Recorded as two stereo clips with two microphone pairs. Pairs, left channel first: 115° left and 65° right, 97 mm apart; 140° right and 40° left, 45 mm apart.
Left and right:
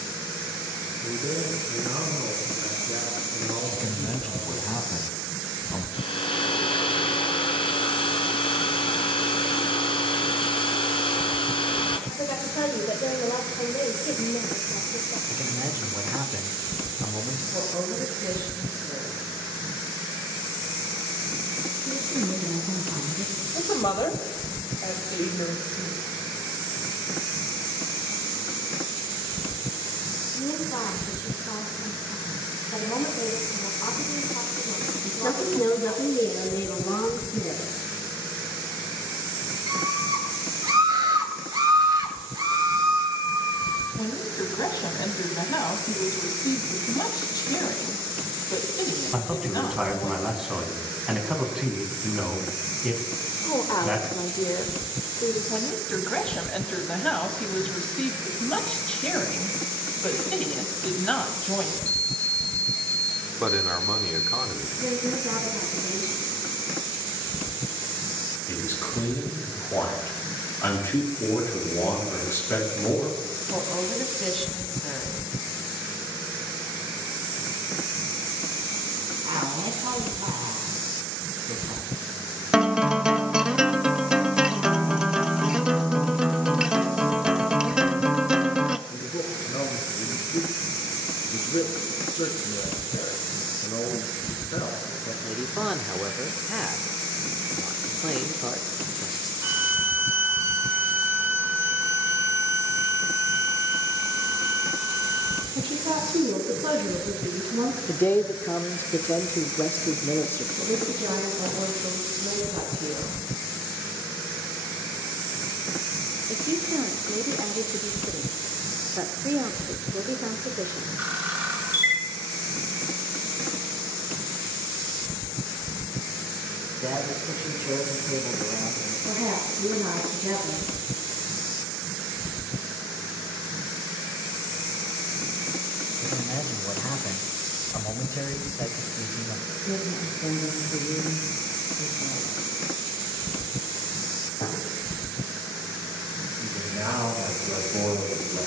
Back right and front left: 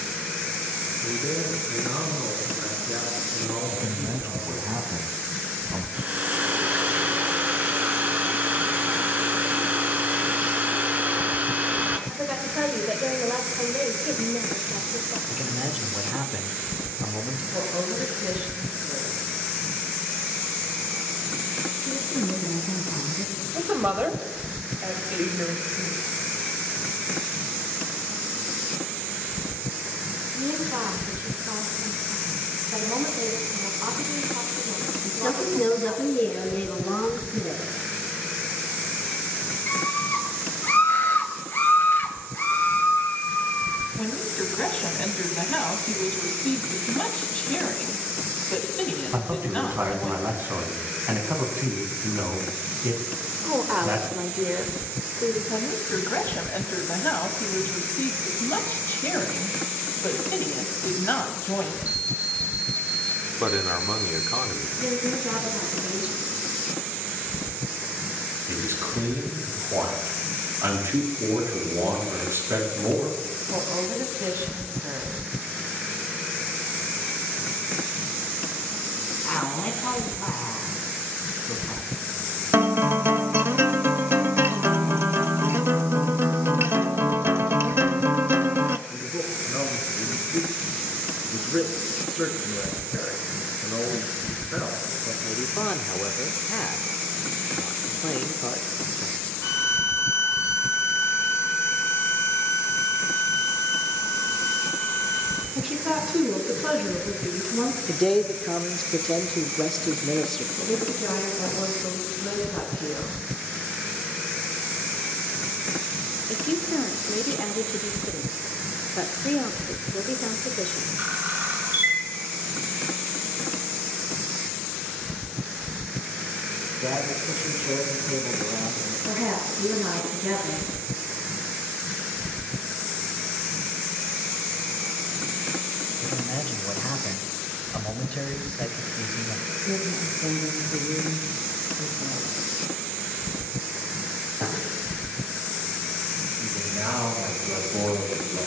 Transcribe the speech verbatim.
We don't now know that gas now can mention what happened. Um, I forgot to tell you that during the last ten days, he has never stopped his song. I can imagine what happened. A moment. For over the fish concerned. What's the mother? That's ignorant too. He advised that she saw something, but a moment later, someone opposite across the road. Something nose up in the air made a long sniff. When Mister Gresham entered the house, he was received with much cheering, but Phineas I thought you were tired when I last saw you, and a cup of tea, you know, it... Oh, Alice, that... my dear. Please. When Mister Gresham entered the house, he was received with much cheering, but Phineas did not join him. But in our money economy... There's no doubt about the danger. It is clean and quiet. I'm too poor to want or expect more. For over the fish concerned. A little while. Look up. The book belongs to the books issue. It was written with certain red characters can always be spelled across. Lady Fawn, however, had. Not complain, but just... And she thought, too, of the pleasure it would be to lunch. The day the Commons pretend to rest his minister. With the giant that was the Lidcott deal. A few currants may be added to these puddings. About three ounces will be found sufficient. Dad was pushing chairs and tables around in it. Perhaps you and I together. I can imagine what happened. A momentary psychic gazing of... Didn't I send them for you? He said. Even now, my blood boils with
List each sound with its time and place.
1.0 s a man speaking: 25° right, 4.5 m
3.7 s a man speaking: 40° left, 2.5 m
5.9 s a hair dryer: 90° left, 1.6 m
12.1 s a woman speaking: 120° left, 1.7 m
15.3 s a man speaking: 20° right, 1.6 m
17.5 s a woman speaking: 15° right, 7 m
21.9 s a woman speaking: 140° right, 5 m
23.5 s a woman speaking: 85° left, 2.5 m
30.3 s a woman speaking: 70° left, 5 m
35.0 s a woman speaking: 170° left, 4 m
39.7 s a scream: 105° right, 2.5 m
44.0 s a woman speaking: 160° left, 3 m
49.1 s a man speaking: 15° left, 4 m
53.4 s a woman speaking: 90° left, 1.8 m
55.5 s a woman speaking: 165° right, 2.5 m
61.9 s an alarm clock: 100° left, 2.5 m
63.4 s a man speaking: 5° left, 1.2 m
64.8 s a woman speaking: 15° right, 4.5 m
68.5 s a man speaking: 50° left, 8.5 m
73.5 s a woman speaking: 25° left, 3.5 m
79.2 s a man speaking: 80° right, 4 m
82.5 s a guitar: 15° left, 0.7 m
88.9 s a man speaking: 130° left, 4 m
95.2 s a man speaking: 150° right, 0.8 m
99.4 s a violin: 130° right, 1.6 m
105.5 s a woman speaking: 45° right, 4.5 m
107.9 s a man speaking: 155° left, 0.9 m
110.6 s a woman speaking: 85° right, 6 m
116.3 s a woman speaking: 100° right, 1.2 m
121.0 s a camera shutter: straight ahead, 7.5 m
126.8 s a man speaking: 5° right, 4.5 m
129.1 s a woman speaking: 10° right, 7 m
136.0 s a man speaking: 165° left, 2 m
139.5 s a woman speaking: 60° left, 7 m
144.4 s a gunshot: 95° left, 3 m
146.4 s a man speaking: 10° right, 9 m